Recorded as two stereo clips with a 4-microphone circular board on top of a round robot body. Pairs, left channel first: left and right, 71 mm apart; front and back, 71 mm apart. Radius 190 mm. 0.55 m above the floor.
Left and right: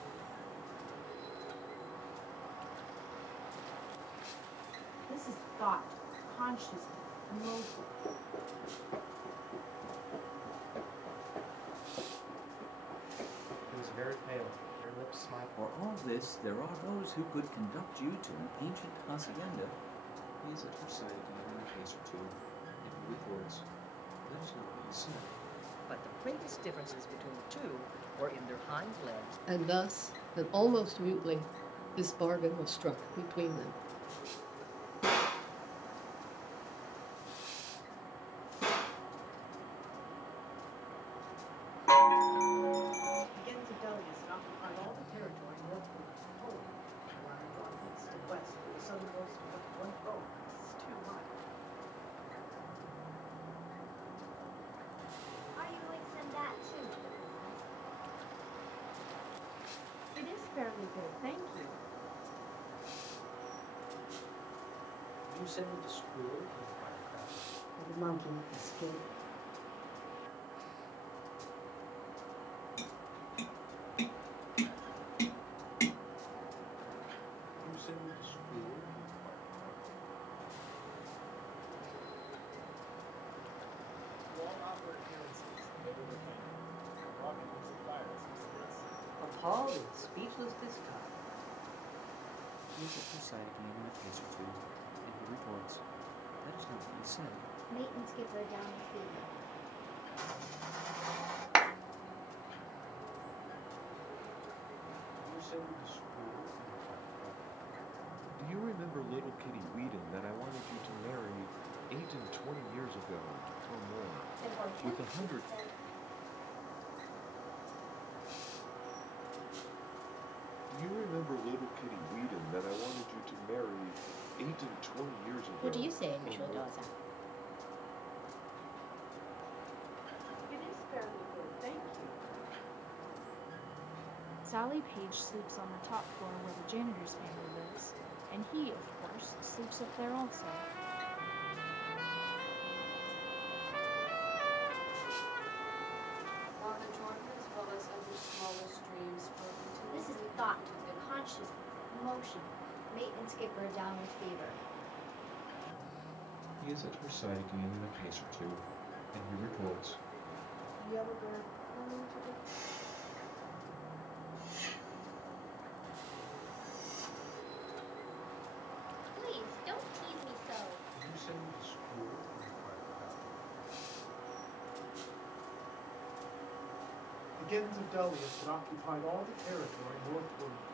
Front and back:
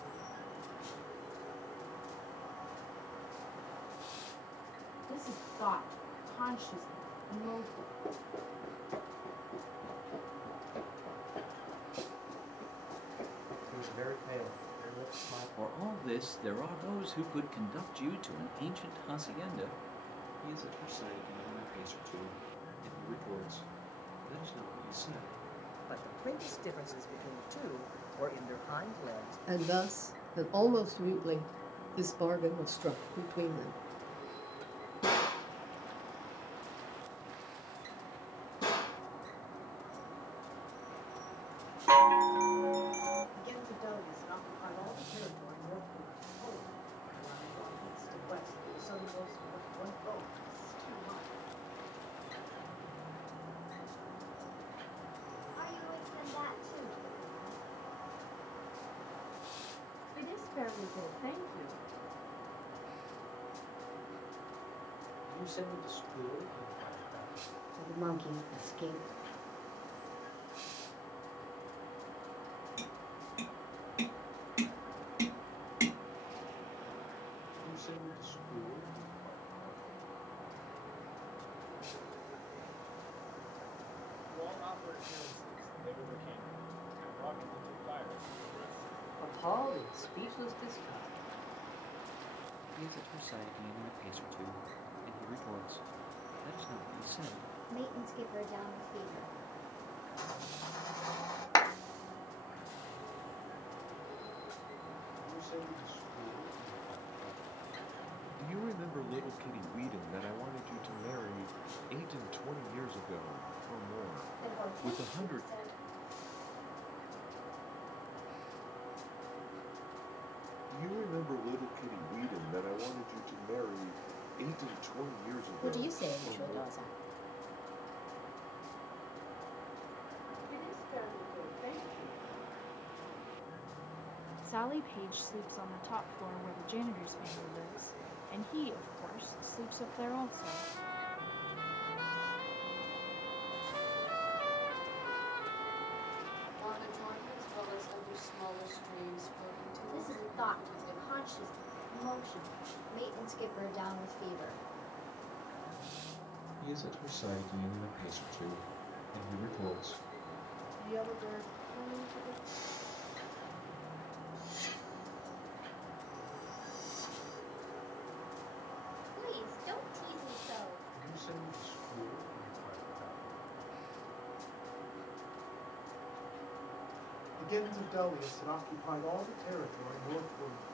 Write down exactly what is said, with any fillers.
This is thought, consciousness, emotion. He was very pale. Their lips smiled. For all this, there are those who could conduct you to an ancient hacienda. Music recited another page or two, and he reports, that's not what he said. But the greatest differences between the two were in their hind legs. And thus, and almost mutely, this bargain was struck between them. Again to delegates and occupied all the territory north from Poland, running on east and west from the southernmost of one boat. This is too much. Are you going to send that too to the princess? It is fairly good, thank you. Will you send me to school? He inquired craftily. For the monkey escaped. Will you send me to school? He inquired craftily. Long awkward appearances amid entertainment, and Rocket was in direst distress. Appalled in speechless disgust. He is at her side again in a pace or two, and he retorts, that is not what you said. Mate and skipper down with fever. Will you send me to school? He inquired craftily. Do you remember little Kitty Wheaton that I wanted you to marry eight and twenty years ago, or more? And Hortense with a hundred... Said... Do you remember little Kitty Wheaton that I wanted you to marry eight and twenty years ago? What do you say, Monsieur Darzac? It is fairly good, thank you. Sally Page sleeps on the top floor where the janitor's family lives, and he, of course, sleeps up there also. While the Jordan, as well as other smaller streams, flow continually this is thought, into the consciousness, emotion. Mate and skipper down with fever. He is at her side again in a pace or two, and he reports, the yellow bird flew to the... Please, don't tease me so. Will you send me to school? He inquired craftily. The Gens of Delius had occupied all the territory northward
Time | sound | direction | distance
5.1 | a woman speaking | 10° left | 2 m
7.8 | footsteps | 105° left | 0.9 m
13.7 | a man speaking | 160° right | 1.7 m
15.6 | a man speaking | 105° left | 1.0 m
20.4 | a man speaking | 130° left | 1.2 m
25.9 | a man speaking | 10° left | 0.7 m
29.5 | a woman speaking | 160° right | 0.9 m
35.0 | a gunshot | 10° left | 3 m
41.9 | a chime | 130° left | 0.5 m
43.4 | a man speaking | 15° left | 2 m
50.0 | a man speaking | 15° left | 1.9 m
55.5 | a woman speaking | 15° right | 2.5 m
60.1 | a woman speaking | 10° right | 1.1 m
65.3 | a man speaking | 5° left | 2.5 m
67.8 | a woman speaking | 115° left | 1.5 m
72.8 | tapping | 135° left | 1.4 m
77.6 | a man speaking | 30° left | 1.2 m
84.3 | a man speaking | 120° right | 1.3 m
89.2 | a man speaking | 40° right | 1.1 m
92.8 | a man speaking | 125° right | 0.8 m
97.7 | a woman speaking | 150° left | 1.3 m
100.2 | sawing | 15° left | 2.5 m
101.5 | a clap | 15° right | 1.2 m
105.2 | a man speaking | 25° right | 2 m
108.4 | a man speaking | 135° right | 0.7 m
114.4 | a woman speaking | 15° right | 3.5 m
120.7 | a man speaking | 160° left | 1.3 m
125.6 | a woman speaking | 25° right | 1.0 m
130.5 | a woman speaking | 10° left | 2.5 m
134.4 | a woman speaking | 50° right | 0.7 m
140.3 | a trumpet | 170° right | 0.8 m
146.6 | a woman speaking | 15° right | 3 m
149.9 | a woman speaking | 5° right | 2.5 m
152.9 | a woman speaking | 25° right | 1.8 m
156.6 | a man speaking | 25° right | 3 m
160.8 | a woman speaking | 95° left | 1.2 m
162.4 | a whoosh | 25° right | 2.5 m
169.2 | a woman speaking | 165° right | 1.6 m
170.9 | a man speaking | 5° left | 3.5 m
177.4 | a man speaking | 20° right | 2.5 m